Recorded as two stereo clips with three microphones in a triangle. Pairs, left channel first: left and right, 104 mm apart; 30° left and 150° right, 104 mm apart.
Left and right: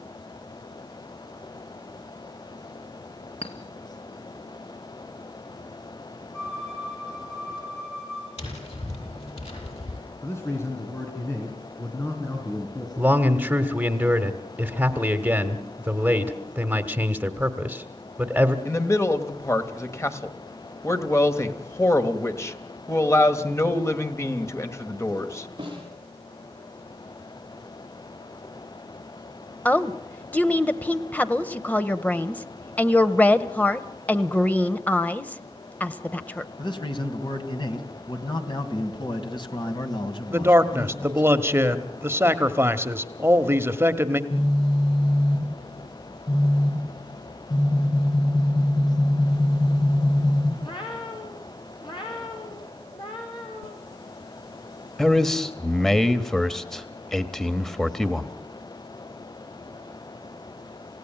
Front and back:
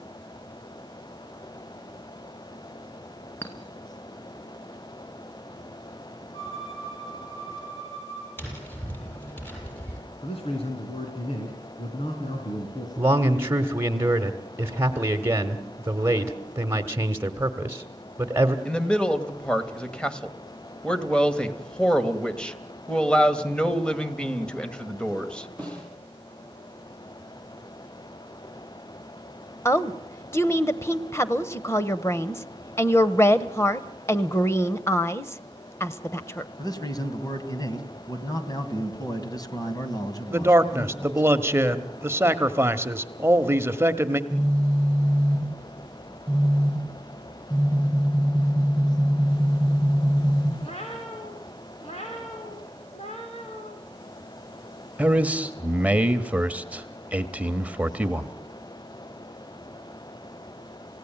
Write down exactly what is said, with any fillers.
For this reason, the word innate would not now be in full. Long in truth we endured it, if happily again, though late, they might change their purpose. But ever in the middle of the park is a castle, where dwells a horrible witch, who allows no living being to enter the doors. Oh, do you mean the pink pebbles you call your brains, and your red heart and green eyes? Asked the patchwork. For this reason, the word innate would not now be employed to describe our knowledge of the darkness, the bloodshed, the sacrifices. All these affected me. Paris, May first, eighteen forty-one.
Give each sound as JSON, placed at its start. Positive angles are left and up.
{"t": 3.4, "sound": "a clink", "azimuth_deg": 95, "distance_m": 2.0}
{"t": 6.3, "sound": "a violin", "azimuth_deg": 20, "distance_m": 5.5}
{"t": 8.4, "sound": "tapping", "azimuth_deg": 105, "distance_m": 7.5}
{"t": 10.2, "sound": "a man speaking", "azimuth_deg": 25, "distance_m": 4.0}
{"t": 13.0, "sound": "a man speaking", "azimuth_deg": -145, "distance_m": 1.4}
{"t": 18.6, "sound": "a man speaking", "azimuth_deg": 100, "distance_m": 1.5}
{"t": 25.6, "sound": "a snare drum", "azimuth_deg": -45, "distance_m": 7.0}
{"t": 29.6, "sound": "a woman speaking", "azimuth_deg": 35, "distance_m": 0.9}
{"t": 36.6, "sound": "a man speaking", "azimuth_deg": 70, "distance_m": 2.5}
{"t": 40.3, "sound": "a man speaking", "azimuth_deg": -120, "distance_m": 1.2}
{"t": 44.3, "sound": "a phone buzzing", "azimuth_deg": 110, "distance_m": 10.0}
{"t": 50.6, "sound": "a cat meowing", "azimuth_deg": 45, "distance_m": 4.0}
{"t": 55.0, "sound": "a man speaking", "azimuth_deg": 170, "distance_m": 1.0}